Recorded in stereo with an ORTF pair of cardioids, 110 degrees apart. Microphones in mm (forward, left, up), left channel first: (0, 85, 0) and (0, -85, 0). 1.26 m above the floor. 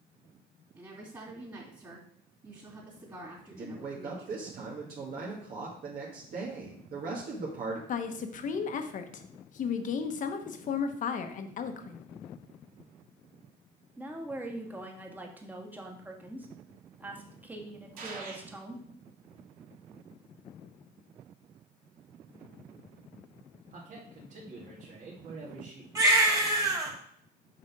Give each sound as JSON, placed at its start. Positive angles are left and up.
{"t": 0.8, "sound": "a woman speaking", "azimuth_deg": -15, "distance_m": 3.0}
{"t": 3.5, "sound": "a man speaking", "azimuth_deg": -60, "distance_m": 1.8}
{"t": 7.9, "sound": "a woman speaking", "azimuth_deg": 50, "distance_m": 1.0}
{"t": 14.0, "sound": "a woman speaking", "azimuth_deg": -10, "distance_m": 1.6}
{"t": 18.0, "sound": "a gunshot", "azimuth_deg": -60, "distance_m": 1.9}
{"t": 23.7, "sound": "a man speaking", "azimuth_deg": -45, "distance_m": 1.9}
{"t": 25.9, "sound": "a baby crying", "azimuth_deg": -20, "distance_m": 2.5}